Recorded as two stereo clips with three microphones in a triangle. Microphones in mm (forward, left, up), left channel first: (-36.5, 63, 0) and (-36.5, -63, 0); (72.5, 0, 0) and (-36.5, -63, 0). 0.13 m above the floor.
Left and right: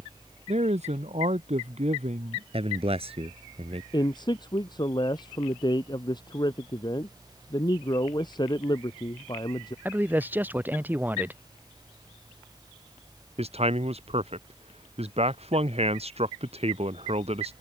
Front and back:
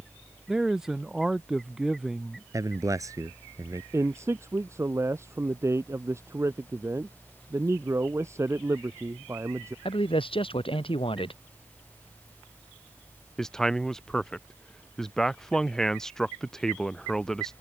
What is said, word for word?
There is an art of giving. Heaven bless you. In six weeks or less from the date of this terrific event, the Negro was set at liberty by a majority. I believe that's just what Auntie wanted. His timing was perfect. His back-flung hand struck the table and hurled it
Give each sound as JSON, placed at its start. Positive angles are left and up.
{"t": 0.5, "sound": "a man speaking", "azimuth_deg": -65}
{"t": 2.5, "sound": "a man speaking", "azimuth_deg": -95}
{"t": 3.9, "sound": "a man speaking", "azimuth_deg": 145}
{"t": 9.8, "sound": "a man speaking", "azimuth_deg": -15}
{"t": 13.4, "sound": "a man speaking", "azimuth_deg": -55}